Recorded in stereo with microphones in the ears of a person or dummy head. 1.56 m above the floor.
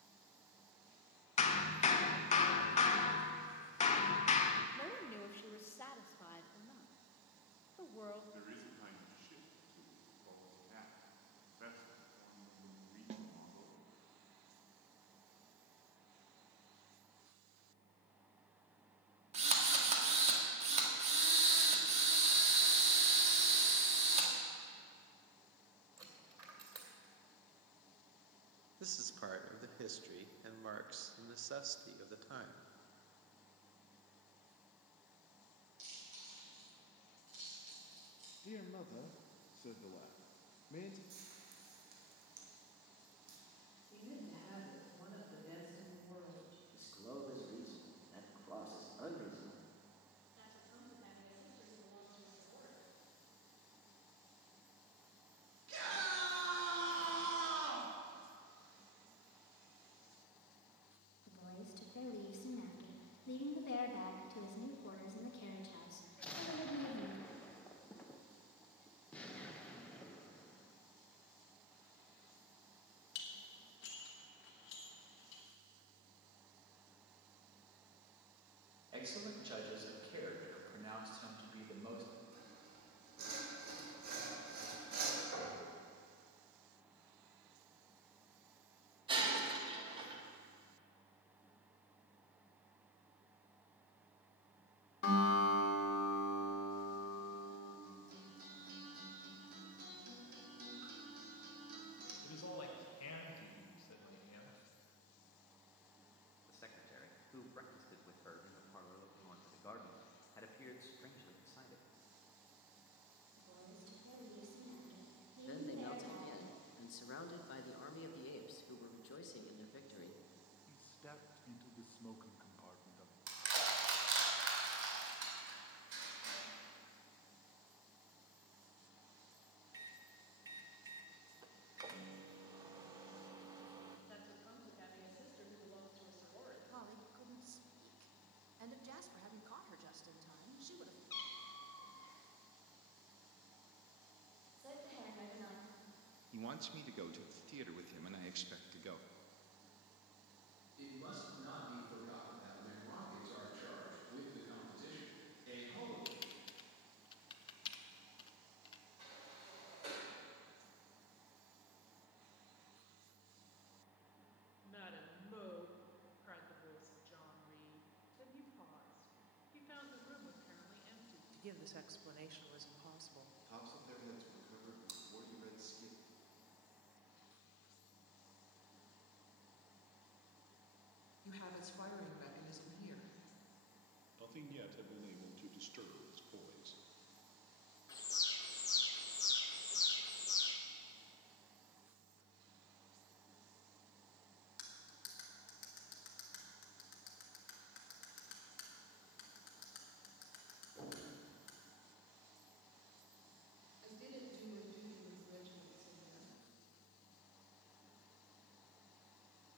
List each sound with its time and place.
1.4 s hammering: 35° left (ahead or behind), 0.6 m
4.8 s a woman speaking: 10° left (ahead or behind), 0.8 m
8.3 s a man speaking: 50° right (ahead or behind), 1.8 m
13.1 s a snare drum: 40° right (ahead or behind), 0.6 m
19.3 s a drill: 30° right (ahead or behind), 1.7 m
26.0 s a dropped coin: 20° right (ahead or behind), 2.5 m
28.8 s a man speaking: 65° right (ahead or behind), 0.7 m
35.8 s chewing: 40° right (ahead or behind), 4.5 m
38.4 s a man speaking: 40° left (ahead or behind), 0.5 m
41.1 s frying: 50° right (ahead or behind), 2.5 m
43.9 s a woman speaking: 5° left (ahead or behind), 4 m
46.7 s a man speaking: 10° right (ahead or behind), 1.6 m
50.4 s a woman speaking: 65° right (ahead or behind), 2.5 m
55.7 s a scream: 75° right (ahead or behind), 3.5 m
61.3 s a woman speaking: 65° left (ahead or behind), 1.6 m
66.2 s an explosion: 5° left (ahead or behind), 0.8 m
73.2 s dishes clattering: 70° left (ahead or behind), 1.4 m
78.9 s a man speaking: 25° right (ahead or behind), 2.5 m
82.3 s sawing: 50° right (ahead or behind), 2 m
85.3 s knocking: 80° right, 5.5 m
89.1 s breaking glass: 25° right (ahead or behind), 1.3 m
95.0 s a guitar: 65° left (ahead or behind), 3 m
97.8 s a guitar: 50° right (ahead or behind), 2 m
102.2 s a man speaking: 80° left, 1.7 m
106.5 s a man speaking: 20° left (ahead or behind), 0.9 m
113.4 s a woman speaking: 70° right (ahead or behind), 3.5 m
115.4 s a man speaking: 70° left (ahead or behind), 1.0 m
120.7 s a man speaking: 10° left (ahead or behind), 0.7 m
123.3 s crushing: 65° right (ahead or behind), 2.5 m
129.7 s a microwave: 15° right (ahead or behind), 0.8 m
134.1 s a woman speaking: 5° left (ahead or behind), 3 m
136.5 s a woman speaking: 65° right (ahead or behind), 1.0 m
141.1 s a cat meowing: 20° left (ahead or behind), 1.5 m
144.6 s a woman speaking: 25° right (ahead or behind), 2.5 m
146.3 s a man speaking: 70° right (ahead or behind), 0.6 m
150.8 s a man speaking: 80° right, 3 m
156.1 s typing on a keyboard: 20° left (ahead or behind), 0.6 m
159.0 s a sliding door: 30° right (ahead or behind), 4 m
164.6 s a woman speaking: 5° left (ahead or behind), 1.5 m
171.3 s a woman speaking: 50° right (ahead or behind), 0.8 m
173.5 s a man speaking: 60° right (ahead or behind), 2 m
174.9 s chewing: 70° right (ahead or behind), 1.9 m
181.2 s a woman speaking: 80° left, 1.6 m
184.2 s a man speaking: 55° right (ahead or behind), 1.2 m
187.9 s an alarm: 15° left (ahead or behind), 0.8 m
194.6 s cutlery clinking: 60° left (ahead or behind), 1.4 m
200.8 s knocking: 5° right (ahead or behind), 3 m
203.8 s a woman speaking: 75° right (ahead or behind), 4 m